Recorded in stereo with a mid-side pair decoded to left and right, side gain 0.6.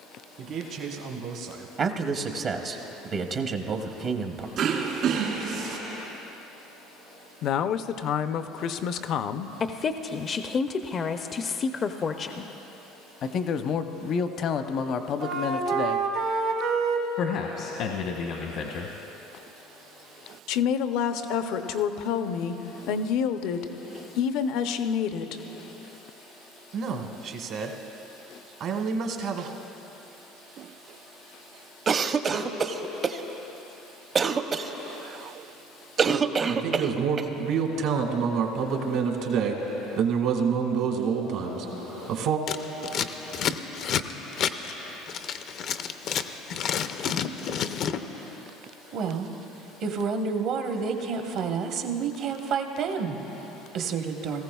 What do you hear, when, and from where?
0.4 s a man speaking: 55° right, 1.2 m
1.8 s a man speaking: 45° right, 0.9 m
4.6 s throat clearing: 60° right, 1.6 m
7.4 s a man speaking: 55° left, 0.5 m
9.6 s a woman speaking: 35° left, 0.5 m
13.2 s a man speaking: 50° left, 0.7 m
15.2 s a flute: 70° right, 1.6 m
17.2 s a man speaking: 65° left, 1.0 m
20.5 s a woman speaking: 70° left, 0.7 m
26.7 s a man speaking: 60° right, 1.4 m
31.9 s a cough: 35° right, 0.7 m
36.5 s a man speaking: 70° right, 1.8 m
42.5 s scissors: 55° left, 0.5 m
48.9 s a woman speaking: 65° right, 1.2 m